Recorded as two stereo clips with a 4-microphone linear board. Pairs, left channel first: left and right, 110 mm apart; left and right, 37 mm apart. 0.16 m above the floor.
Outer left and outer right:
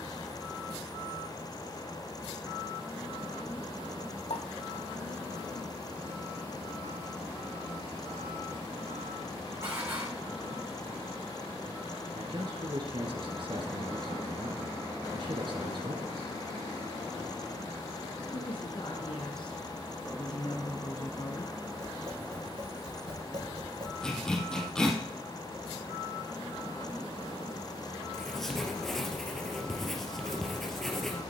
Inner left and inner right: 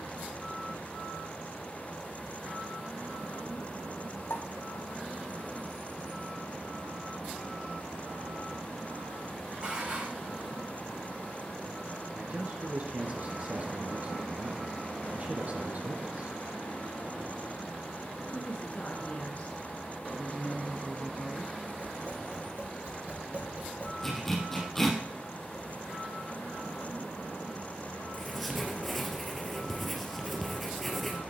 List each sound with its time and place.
4.3 s a pop: 70° left (ahead or behind), 2 m
9.6 s dishes clattering: 25° right (ahead or behind), 8.5 m
12.2 s a man speaking: 45° right (ahead or behind), 2.5 m
18.3 s a woman speaking: 50° left (ahead or behind), 2.5 m
21.8 s tapping: 60° right (ahead or behind), 8 m
24.0 s a zipper: 5° left (ahead or behind), 4.5 m
28.1 s writing: 5° left (ahead or behind), 3 m